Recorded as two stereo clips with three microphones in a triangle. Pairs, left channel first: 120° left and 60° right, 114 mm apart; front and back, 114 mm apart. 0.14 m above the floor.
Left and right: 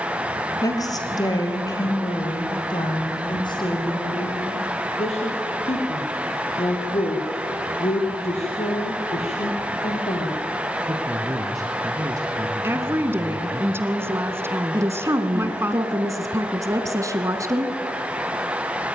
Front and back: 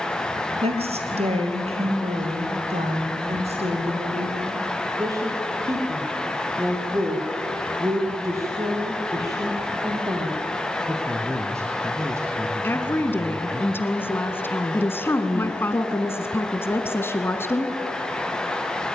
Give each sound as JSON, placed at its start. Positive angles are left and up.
{"t": 0.6, "sound": "a woman speaking", "azimuth_deg": 175, "distance_m": 3.5}
{"t": 5.0, "sound": "a woman speaking", "azimuth_deg": 125, "distance_m": 3.5}
{"t": 10.9, "sound": "a man speaking", "azimuth_deg": -115, "distance_m": 3.0}
{"t": 12.6, "sound": "a woman speaking", "azimuth_deg": -35, "distance_m": 1.5}
{"t": 14.7, "sound": "a woman speaking", "azimuth_deg": -45, "distance_m": 1.7}